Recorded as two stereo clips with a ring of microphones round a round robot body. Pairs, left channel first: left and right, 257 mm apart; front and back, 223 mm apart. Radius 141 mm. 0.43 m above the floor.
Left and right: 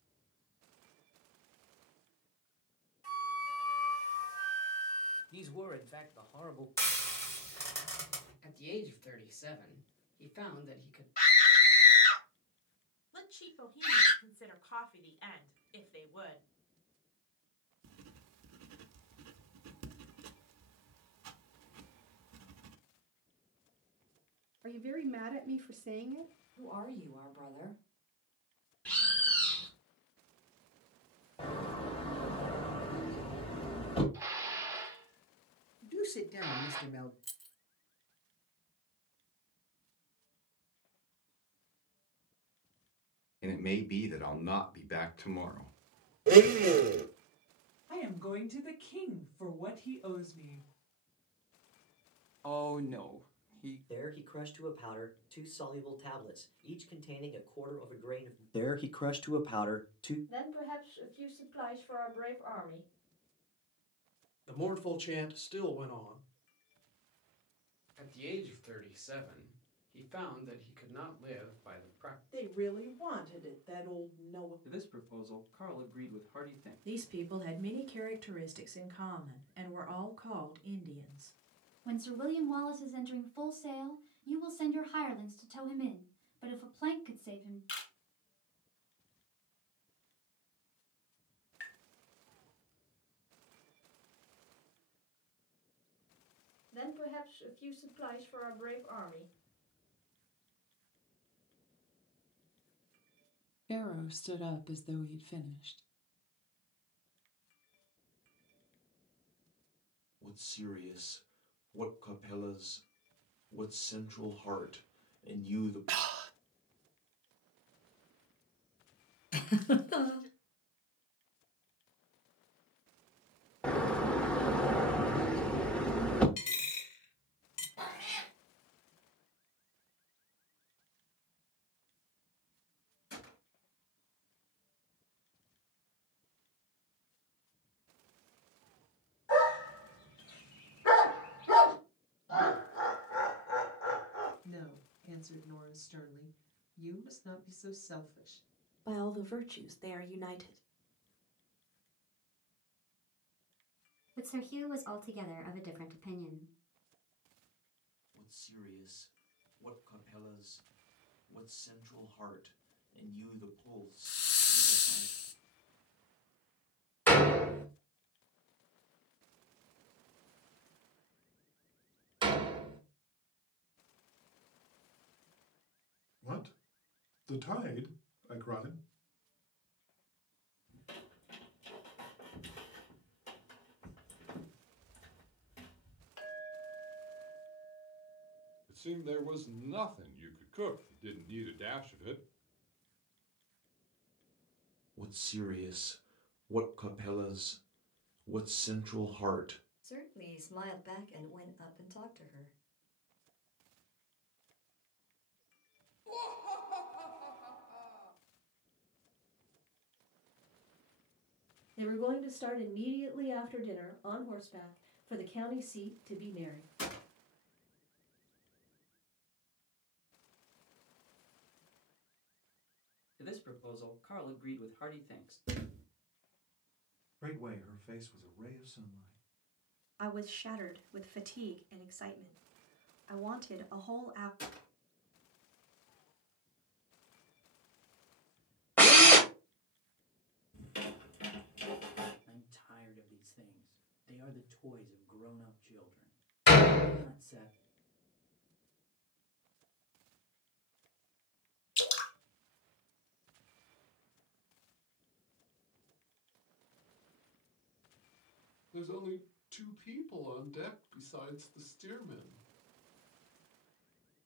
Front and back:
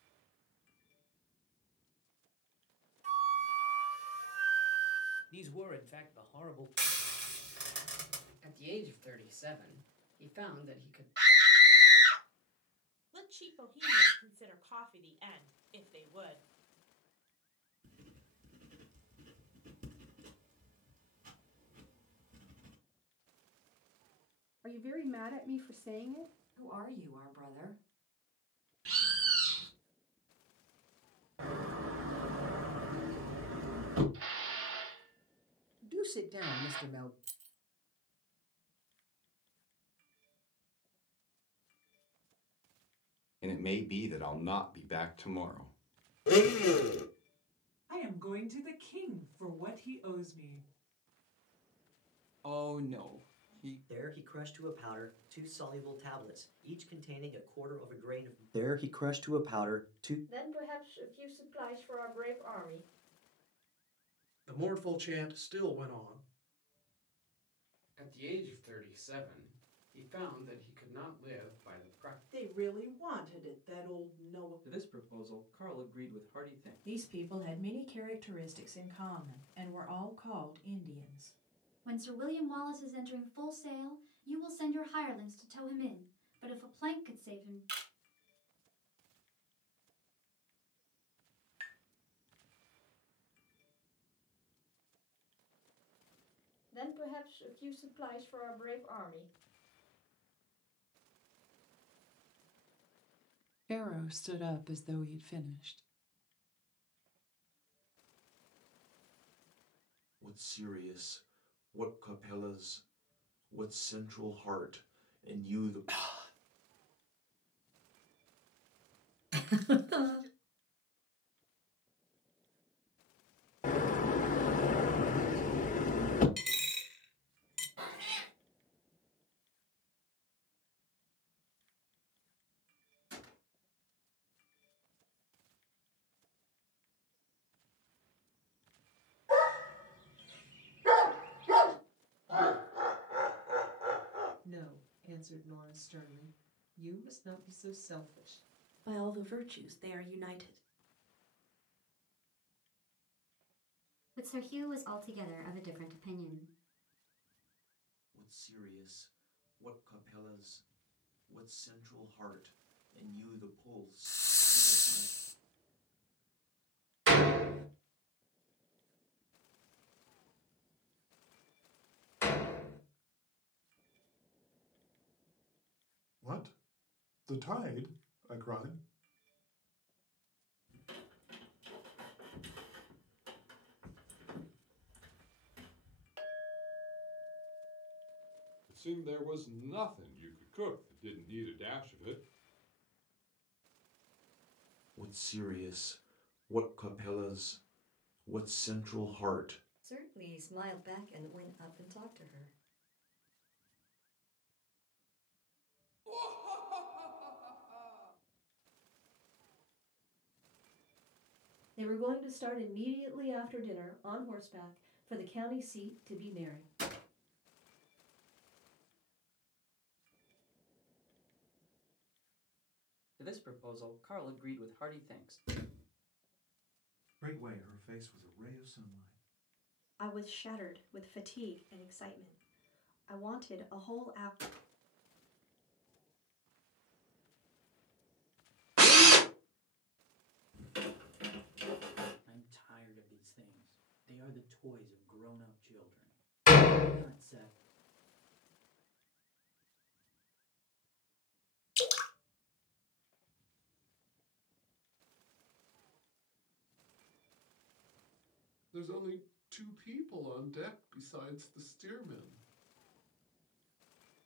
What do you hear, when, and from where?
3.0 s a flute: 135° left, 1.8 m
5.3 s a man speaking: 25° left, 1.0 m
6.8 s frying: 165° left, 2 m
8.4 s a man speaking: 135° left, 2 m
11.2 s a scream: 145° left, 2.5 m
13.1 s a woman speaking: 125° left, 1.6 m
17.8 s writing: 120° right, 0.6 m
24.6 s a woman speaking: 110° right, 0.8 m
26.6 s a woman speaking: 160° left, 2 m
28.9 s a bird: 175° left, 1.1 m
31.4 s a door slam: 160° left, 1.4 m
34.1 s dishes clattering: 170° right, 0.8 m
35.8 s a man speaking: 120° left, 1.0 m
37.2 s keys jangling: straight behind, 0.7 m
43.4 s a man speaking: 55° left, 1.1 m
46.3 s a blender: 30° right, 0.6 m
47.9 s a woman speaking: 160° left, 2.5 m
52.4 s a woman speaking: 170° left, 0.9 m
53.9 s a man speaking: 160° left, 1.7 m
58.5 s a man speaking: 135° left, 0.8 m
60.3 s a woman speaking: 125° left, 2.5 m
64.5 s a man speaking: 155° left, 1.6 m
68.0 s a man speaking: 175° right, 1.5 m
72.3 s a woman speaking: 160° left, 2.5 m
74.6 s a man speaking: 150° left, 4 m
76.8 s a woman speaking: 135° right, 1.2 m
81.8 s a woman speaking: 160° left, 3.5 m
87.7 s a camera shutter: 135° left, 1.2 m
91.6 s tapping: 120° left, 1.3 m
96.7 s a woman speaking: 55° left, 1.5 m
103.7 s a woman speaking: 95° left, 0.9 m
110.2 s a man speaking: 155° left, 2.5 m
115.9 s breathing: 100° right, 0.6 m
119.3 s a giggle: 145° left, 0.8 m
123.6 s a door slam: 5° left, 0.7 m
126.4 s a dropped coin: 90° left, 1.4 m
127.8 s a cat meowing: 155° left, 3 m
133.1 s a gunshot: 145° left, 4 m
139.3 s a dog barking: 125° left, 1.9 m
142.3 s laughter: 120° left, 2.0 m
144.4 s a woman speaking: 145° left, 4 m
148.8 s a woman speaking: 165° left, 1.3 m
154.2 s a woman speaking: 170° left, 3 m
158.1 s a man speaking: 150° left, 2.5 m
164.1 s a hiss: 75° left, 0.6 m
167.1 s a door slam: 170° left, 1.3 m
172.2 s a door slam: 60° right, 0.9 m
176.2 s a man speaking: 110° left, 1.5 m
180.7 s a squeak: 155° left, 3 m
186.2 s a clink: 120° left, 1.8 m
188.7 s a man speaking: 140° right, 1.0 m
195.0 s a man speaking: 115° right, 1.2 m
199.8 s a woman speaking: 140° left, 1.6 m
206.1 s laughter: 130° left, 1.2 m
211.8 s a woman speaking: 140° left, 1.3 m
216.8 s a gunshot: 135° left, 3 m
223.2 s a man speaking: 115° left, 1.5 m
225.5 s a thud: 150° right, 0.8 m
227.2 s a man speaking: 175° left, 2.5 m
230.0 s a woman speaking: 50° right, 0.9 m
234.4 s a gunshot: 145° left, 3.5 m
238.8 s a drill: 175° left, 1.6 m
240.5 s a squeak: 150° left, 2.5 m
242.3 s a man speaking: 145° left, 3.5 m
246.5 s a door slam: 50° left, 1.5 m
251.8 s dripping: 40° left, 1.4 m
258.7 s a woman speaking: 150° left, 1.8 m